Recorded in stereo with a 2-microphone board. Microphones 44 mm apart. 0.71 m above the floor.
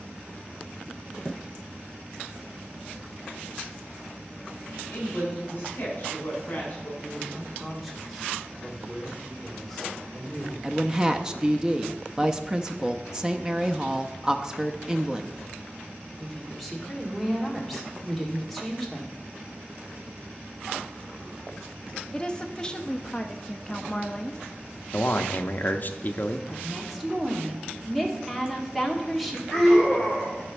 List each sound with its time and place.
4.9 s a woman speaking: 45° left (ahead or behind), 4.5 m; by 6.9 s 40° left (ahead or behind), 5.5 m
7.0 s a man speaking: 5° left (ahead or behind), 2 m
10.6 s a woman speaking: 15° right (ahead or behind), 0.5 m
16.2 s a woman speaking: 5° left (ahead or behind), 1.9 m
22.1 s a woman speaking: 20° left (ahead or behind), 0.7 m
24.9 s a man speaking: 45° left (ahead or behind), 0.7 m
26.5 s a woman speaking: centre (ahead or behind), 1.6 m
29.5 s a scream: 10° left (ahead or behind), 2.5 m